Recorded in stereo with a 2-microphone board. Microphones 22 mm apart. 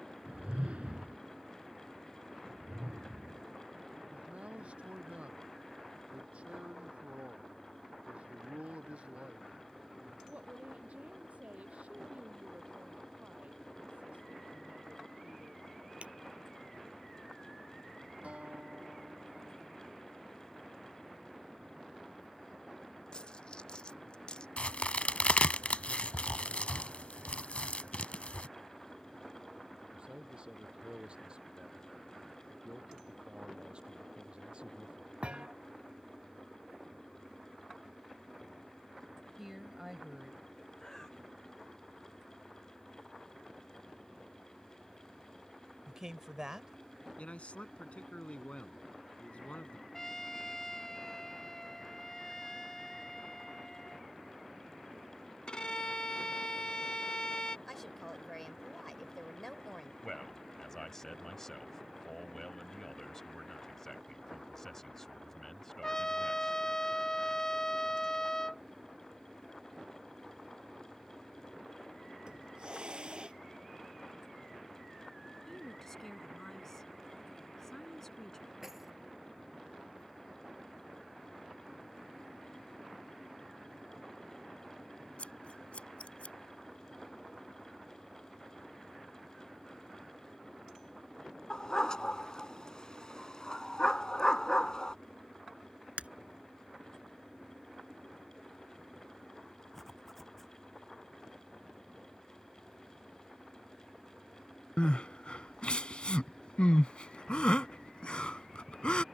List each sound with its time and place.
0.3 s a whoosh: 70° right (ahead or behind)
2.5 s a whoosh: 70° right (ahead or behind)
4.1 s a man speaking: 65° right (ahead or behind)
10.3 s a woman speaking: 85° right
16.0 s breaking glass: 75° right (ahead or behind)
18.2 s a guitar: 75° right (ahead or behind)
23.1 s a dropped coin: 45° left (ahead or behind)
24.6 s a crack: 80° left
29.9 s a man speaking: 50° right (ahead or behind)
35.2 s a thud: 55° right (ahead or behind)
39.4 s a woman speaking: 10° right (ahead or behind)
40.8 s breathing: 25° left (ahead or behind)
45.9 s a man speaking: 25° right (ahead or behind)
47.2 s a man speaking: 70° left (ahead or behind)
49.9 s a trumpet: 20° left (ahead or behind)
55.5 s a violin: 45° left (ahead or behind)
57.7 s a woman speaking: 10° left (ahead or behind)
60.0 s a man speaking: 20° left (ahead or behind)
65.8 s a trumpet: 25° left (ahead or behind)
72.3 s a hiss: 45° right (ahead or behind)
75.5 s a woman speaking: 15° left (ahead or behind)
78.6 s keys jangling: 15° right (ahead or behind)
85.2 s scissors: 85° left
91.5 s a dog barking: 35° left (ahead or behind)
96.0 s breaking glass: 80° right
99.7 s a zipper: 10° left (ahead or behind)
104.8 s crying: 55° left (ahead or behind)